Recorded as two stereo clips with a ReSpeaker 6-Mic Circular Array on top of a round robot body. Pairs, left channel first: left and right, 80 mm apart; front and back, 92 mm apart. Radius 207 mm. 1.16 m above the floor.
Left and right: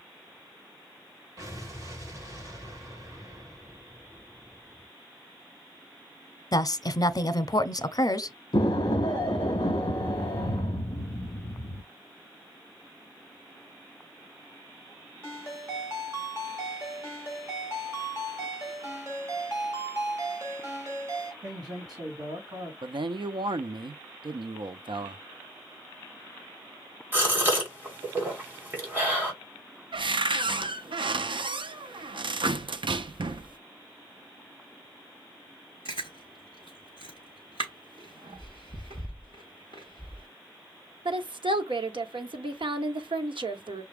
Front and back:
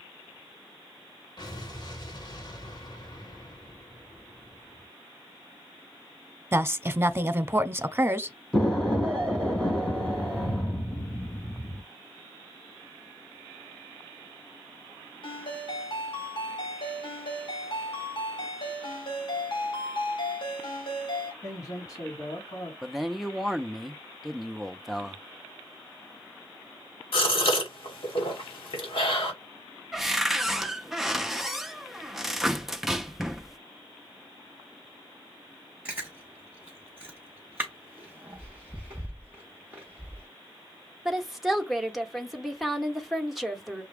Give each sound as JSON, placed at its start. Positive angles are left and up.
{"t": 1.4, "sound": "an explosion", "azimuth_deg": -40, "distance_m": 2.0}
{"t": 6.5, "sound": "a woman speaking", "azimuth_deg": 120, "distance_m": 0.9}
{"t": 8.5, "sound": "an explosion", "azimuth_deg": 80, "distance_m": 0.7}
{"t": 15.2, "sound": "a ringtone", "azimuth_deg": -35, "distance_m": 3.5}
{"t": 21.4, "sound": "a man speaking", "azimuth_deg": -45, "distance_m": 2.5}
{"t": 22.8, "sound": "a man speaking", "azimuth_deg": -90, "distance_m": 0.7}
{"t": 27.1, "sound": "a gasp", "azimuth_deg": -20, "distance_m": 3.0}
{"t": 29.9, "sound": "a cupboard door", "azimuth_deg": -95, "distance_m": 0.6}
{"t": 35.9, "sound": "chewing", "azimuth_deg": -105, "distance_m": 0.8}
{"t": 41.0, "sound": "a woman speaking", "azimuth_deg": -90, "distance_m": 1.2}